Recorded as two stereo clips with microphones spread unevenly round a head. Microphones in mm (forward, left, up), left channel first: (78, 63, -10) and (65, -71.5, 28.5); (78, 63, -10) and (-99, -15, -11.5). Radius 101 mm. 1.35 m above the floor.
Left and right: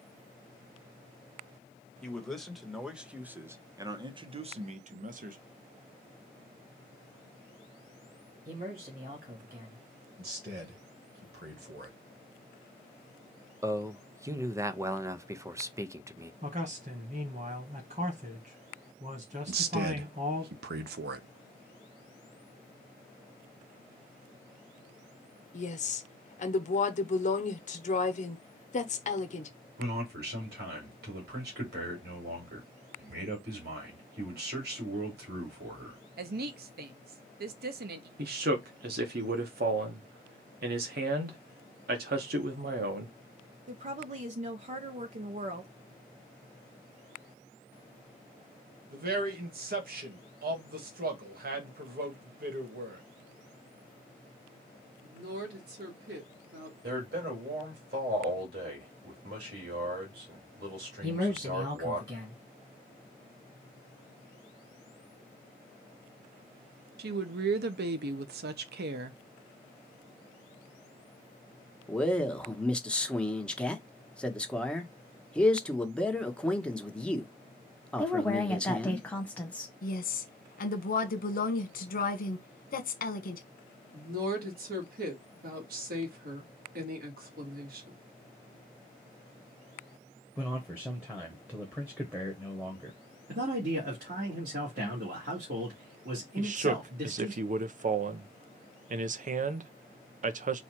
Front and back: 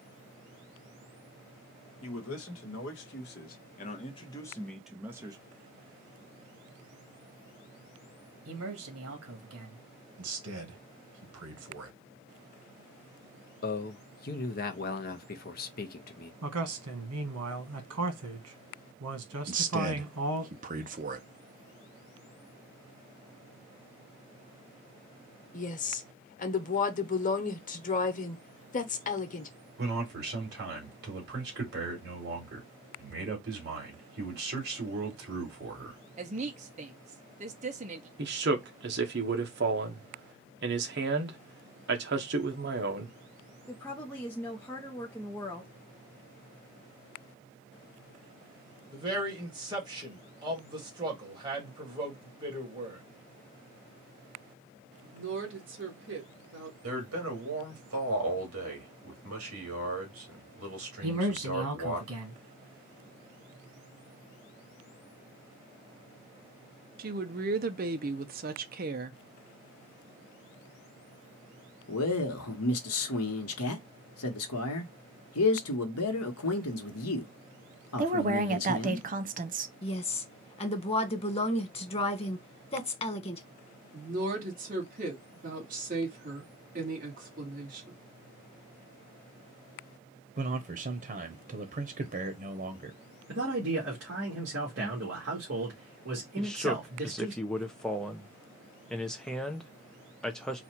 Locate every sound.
2.0 s a man speaking: straight ahead, 1.6 m; by 5.4 s 85° right, 0.9 m
8.4 s a man speaking: 140° right, 1.6 m
10.2 s a man speaking: 140° right, 1.6 m
13.6 s a man speaking: 20° right, 0.7 m
16.4 s a man speaking: 155° right, 1.3 m
19.5 s a man speaking: 100° right, 0.7 m
25.5 s a woman speaking: 75° left, 1.0 m
29.8 s a man speaking: 110° right, 2.5 m
36.2 s a woman speaking: 100° right, 0.8 m
38.2 s a man speaking: 125° right, 1.0 m
43.7 s a woman speaking: 55° right, 0.7 m
48.9 s a man speaking: 85° right, 1.7 m
55.0 s a woman speaking: 115° right, 1.9 m
56.8 s a man speaking: 130° right, 2.5 m
61.0 s a man speaking: 145° right, 1.8 m
67.0 s a woman speaking: 105° right, 0.6 m
71.9 s a man speaking: straight ahead, 1.1 m
78.0 s a woman speaking: 160° left, 0.8 m
79.8 s a woman speaking: 85° left, 1.2 m
83.9 s a woman speaking: 100° right, 1.7 m
90.4 s a man speaking: 170° left, 0.8 m
93.3 s a man speaking: 120° right, 1.8 m
96.4 s a man speaking: 65° right, 0.6 m